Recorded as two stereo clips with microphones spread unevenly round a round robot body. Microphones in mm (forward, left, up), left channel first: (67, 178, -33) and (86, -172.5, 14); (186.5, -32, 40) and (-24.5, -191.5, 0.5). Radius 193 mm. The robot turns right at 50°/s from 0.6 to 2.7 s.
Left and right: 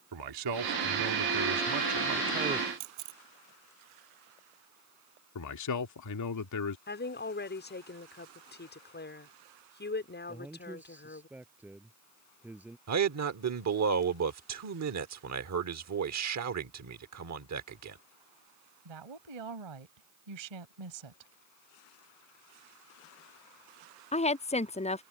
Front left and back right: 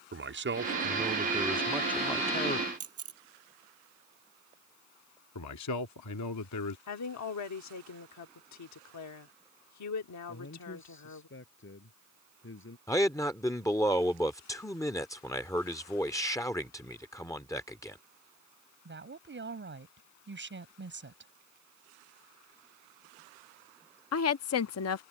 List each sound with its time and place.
0.1 s a man speaking: 115° right; by 2.7 s 10° right
2.8 s a camera shutter: 115° right
5.3 s a man speaking: 65° left
6.9 s a woman speaking: 40° left
10.3 s a man speaking: straight ahead
12.9 s a man speaking: 45° right
18.9 s a woman speaking: 100° right
24.1 s a woman speaking: 30° left